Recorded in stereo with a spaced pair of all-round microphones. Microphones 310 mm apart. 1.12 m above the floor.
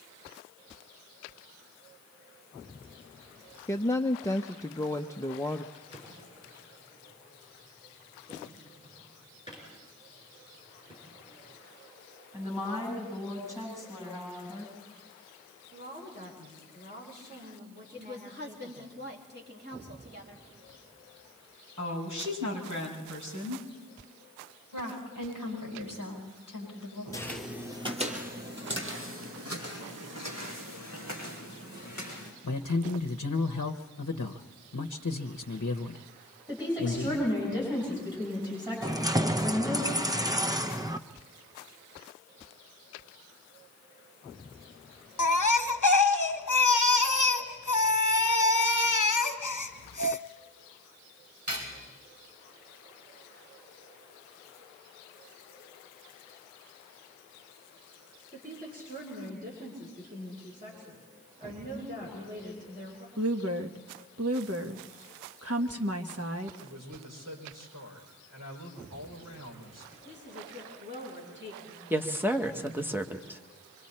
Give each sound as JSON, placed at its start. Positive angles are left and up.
{"t": 3.7, "sound": "a woman speaking", "side_deg": 10, "distance_m": 0.5}
{"t": 5.7, "sound": "a drawer", "side_deg": -15, "distance_m": 7.0}
{"t": 12.3, "sound": "a woman speaking", "side_deg": -10, "distance_m": 9.5}
{"t": 15.7, "sound": "a woman speaking", "side_deg": -30, "distance_m": 4.5}
{"t": 17.9, "sound": "a woman speaking", "side_deg": -35, "distance_m": 2.5}
{"t": 21.8, "sound": "a woman speaking", "side_deg": -70, "distance_m": 6.5}
{"t": 24.7, "sound": "a woman speaking", "side_deg": -85, "distance_m": 9.0}
{"t": 27.1, "sound": "footsteps", "side_deg": 10, "distance_m": 1.6}
{"t": 32.4, "sound": "a man speaking", "side_deg": 60, "distance_m": 0.8}
{"t": 36.5, "sound": "a woman speaking", "side_deg": -5, "distance_m": 6.5}
{"t": 38.8, "sound": "keys jangling", "side_deg": -10, "distance_m": 0.6}
{"t": 45.2, "sound": "a baby crying", "side_deg": 70, "distance_m": 0.9}
{"t": 51.5, "sound": "cutlery clinking", "side_deg": -65, "distance_m": 3.5}
{"t": 58.3, "sound": "a woman speaking", "side_deg": -30, "distance_m": 4.5}
{"t": 63.2, "sound": "a woman speaking", "side_deg": -50, "distance_m": 1.1}
{"t": 66.6, "sound": "a man speaking", "side_deg": -80, "distance_m": 5.5}
{"t": 70.0, "sound": "a woman speaking", "side_deg": -35, "distance_m": 9.0}
{"t": 71.9, "sound": "a woman speaking", "side_deg": -5, "distance_m": 1.1}